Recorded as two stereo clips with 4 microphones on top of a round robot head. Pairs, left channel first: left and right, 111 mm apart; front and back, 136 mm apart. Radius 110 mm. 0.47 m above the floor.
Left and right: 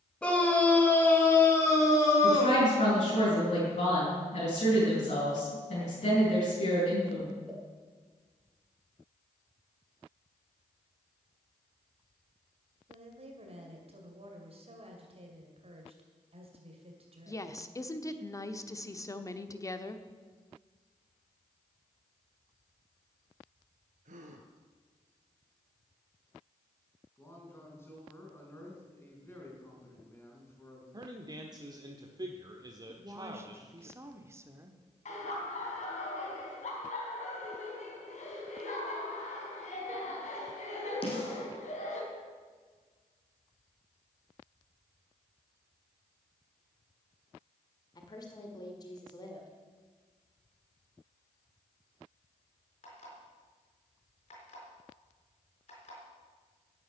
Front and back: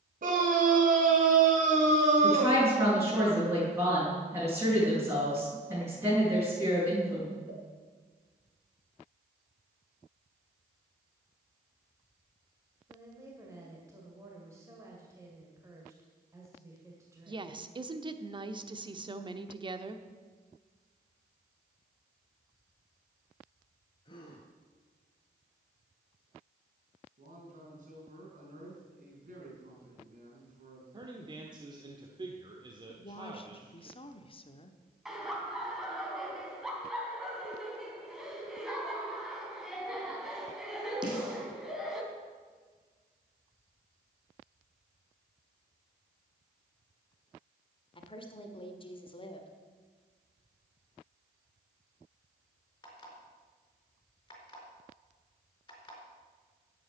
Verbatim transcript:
The tribes around the shores of Lake Van had asserted themselves and extended their sphere of influence. But they labored at it until the water was so agitated and purged as to be fit to drink. Yes, isn't it nice to see so many together? Swanton Silver unearthed a very competent man for a... Turning dances into figure is a Why childish... should you be sorry, sir? I personally believe Jesus lived.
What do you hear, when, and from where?
0.2 s a scream: 170° left, 2.5 m; by 2.6 s 145° left, 3.5 m
2.2 s a woman speaking: 110° left, 6.5 m
7.5 s a pop: 175° right, 5 m
12.9 s a woman speaking: 110° right, 2 m
17.3 s a woman speaking: 140° left, 1.1 m
24.1 s a gasp: 65° right, 1.3 m
27.2 s a man speaking: 160° left, 5 m
30.9 s a man speaking: 135° right, 1.2 m
32.9 s a woman speaking: 30° right, 1.0 m
35.0 s laughter: 90° left, 3.5 m
41.0 s a snare drum: 120° left, 4.5 m
48.0 s a woman speaking: 40° left, 1.6 m
52.8 s an alarm clock: 55° left, 4 m